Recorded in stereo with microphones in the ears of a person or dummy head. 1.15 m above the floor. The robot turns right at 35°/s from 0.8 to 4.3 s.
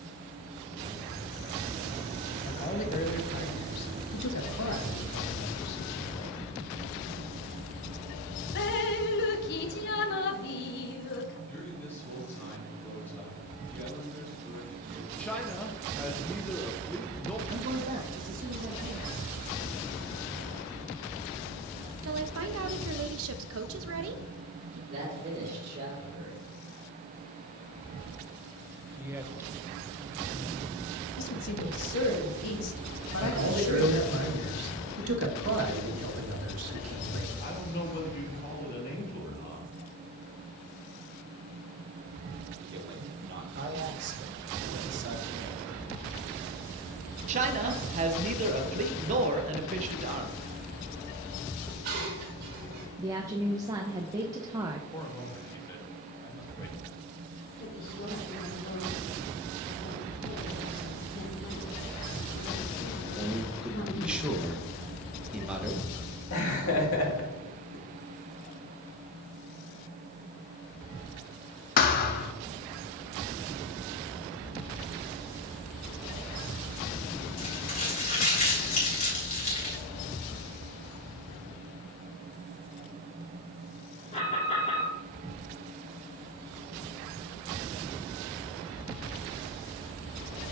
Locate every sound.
2.5 s a man speaking: 25° left, 1.1 m; by 6.5 s 90° left, 1.1 m
8.6 s dripping: 50° left (ahead or behind), 0.7 m
11.5 s a man speaking: 5° left (ahead or behind), 4 m
15.2 s a man speaking: centre (ahead or behind), 0.6 m
17.5 s a man speaking: 40° right (ahead or behind), 1.3 m
22.0 s a woman speaking: 80° right, 0.8 m
24.9 s a man speaking: 50° right (ahead or behind), 3.5 m
29.0 s a woman speaking: 15° right (ahead or behind), 0.7 m
31.2 s a woman speaking: 85° left, 1.3 m
33.2 s a man speaking: 75° right (ahead or behind), 1.7 m
37.4 s a man speaking: 50° left (ahead or behind), 2 m
42.6 s a man speaking: 60° right (ahead or behind), 1.2 m
47.3 s a man speaking: 40° right (ahead or behind), 0.9 m
51.7 s dishes clattering: 55° right (ahead or behind), 2.5 m
53.0 s a woman speaking: 20° right (ahead or behind), 0.8 m
54.9 s a man speaking: 15° left (ahead or behind), 1.7 m
57.6 s a woman speaking: 40° left (ahead or behind), 3.5 m
63.1 s a man speaking: 10° right (ahead or behind), 1.0 m
66.3 s laughter: 65° left (ahead or behind), 2 m
71.8 s a thud: 45° left (ahead or behind), 0.8 m
77.4 s crumpling: 40° left (ahead or behind), 3 m
84.1 s an alarm: 30° left (ahead or behind), 3.5 m